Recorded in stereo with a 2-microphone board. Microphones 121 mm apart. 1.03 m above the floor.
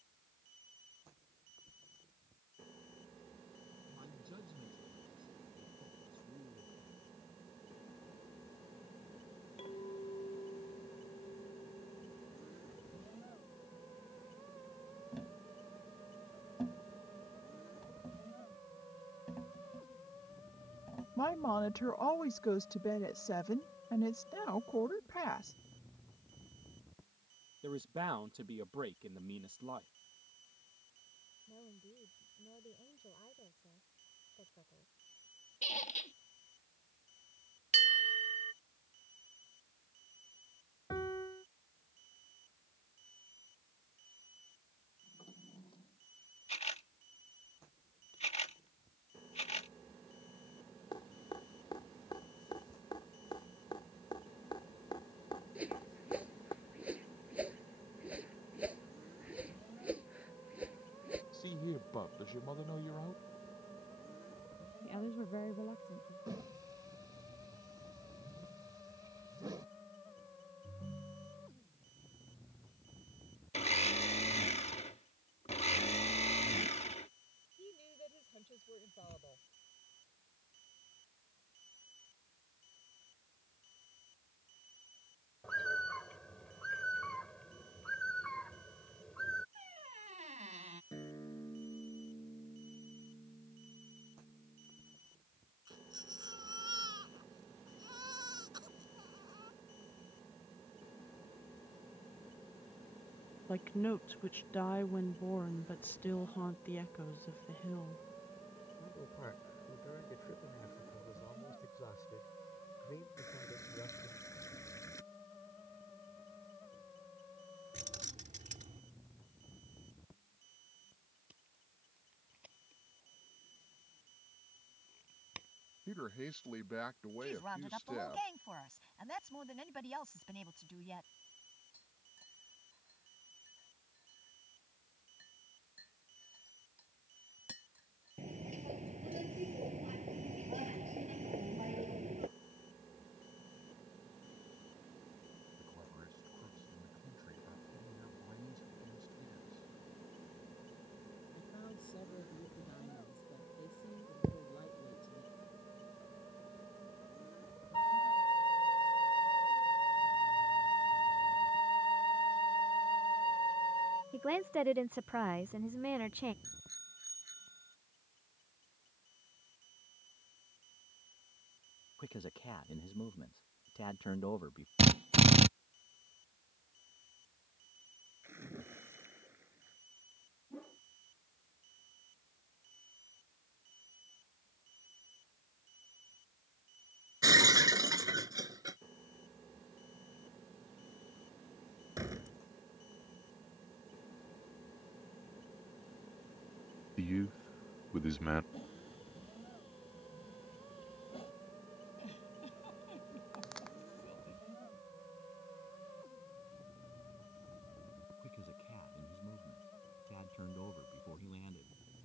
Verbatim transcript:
My judgment is oh, it's really close. My monitor always goes to bed at seven, and it's now quarter past. There is bound to be a break in the meanest life. No, indeed. Nor the angel either, sir, said Freckles. See here, Bub, does your mother know you're out? The others were very reluctant to speak. He knew that his hunches were infallible. Like notes which die when born, but still haunt the echoes of the hill. Hugo Park, who during a trip in Africa was almost exhausted, dreamed to find his rest in Peter hastily backed away He's a few rounded up steps. The whole gang for us, and that's more than anybody else has been able to do yet. The cleverest crooks in the country are pitting their brains against his. I found several beautiful diamonds, but they seemed a little lightweight to me. He glanced at it in surprise, and his manner changed. Quick as a cat in his movements, Tad turned over before. The youth, with his man. Silly. Quick as a cat in his movements, Tad turned over before he landed.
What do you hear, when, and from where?
3.9 s a man speaking: 40° right (ahead or behind)
9.6 s a clink: 65° left (ahead or behind)
15.1 s tapping: centre (ahead or behind)
21.2 s a woman speaking: 30° left (ahead or behind)
27.6 s a man speaking: 45° right (ahead or behind)
31.5 s a woman speaking: 45° left (ahead or behind)
35.6 s a squeak: 90° left
37.7 s a bell: 75° right (ahead or behind)
40.9 s a piano: 30° left (ahead or behind)
45.0 s a drawer: 45° left (ahead or behind)
46.5 s a camera shutter: 65° left (ahead or behind)
50.9 s dripping: 40° left (ahead or behind)
55.5 s a whoosh: 10° right (ahead or behind)
61.3 s a woman speaking: 35° left (ahead or behind)
64.8 s a woman speaking: 60° left (ahead or behind)
66.3 s a whoosh: 35° right (ahead or behind)
70.6 s a ringtone: 5° left (ahead or behind)
73.5 s a blender: 65° left (ahead or behind)
77.6 s a woman speaking: 60° left (ahead or behind)
79.0 s tearing paper: 55° right (ahead or behind)
85.4 s a bird: 10° left (ahead or behind)
89.5 s a squeak: 80° right
90.9 s a guitar: 30° left (ahead or behind)
95.7 s a baby crying: 35° right (ahead or behind)
103.5 s a woman speaking: 15° left (ahead or behind)
108.8 s a man speaking: 30° left (ahead or behind)
113.2 s a running tap: 25° left (ahead or behind)
117.7 s keys jangling: 85° right
121.3 s tape being pulled: 10° right (ahead or behind)
125.9 s a man speaking: 5° left (ahead or behind)
127.2 s a woman speaking: 5° left (ahead or behind)
131.7 s tapping: 15° right (ahead or behind)
138.2 s a bird: 80° right
145.6 s a man speaking: 35° right (ahead or behind)
151.3 s a woman speaking: 40° left (ahead or behind)
154.2 s a thud: 35° right (ahead or behind)
157.7 s a flute: 45° left (ahead or behind)
164.1 s a woman speaking: 15° right (ahead or behind)
166.4 s a bicycle bell: 30° right (ahead or behind)
172.0 s a man speaking: 45° left (ahead or behind)
174.8 s a drill: 60° right (ahead or behind)
178.2 s a splash: 20° right (ahead or behind)
180.5 s a whoosh: 10° left (ahead or behind)
187.2 s breaking glass: 30° right (ahead or behind)
192.0 s a door slam: 25° right (ahead or behind)
197.0 s a man speaking: 5° left (ahead or behind)
198.5 s a whoosh: 55° left (ahead or behind)
202.0 s a giggle: 65° left (ahead or behind)
203.3 s a pop: 5° left (ahead or behind)
208.2 s a man speaking: 60° left (ahead or behind)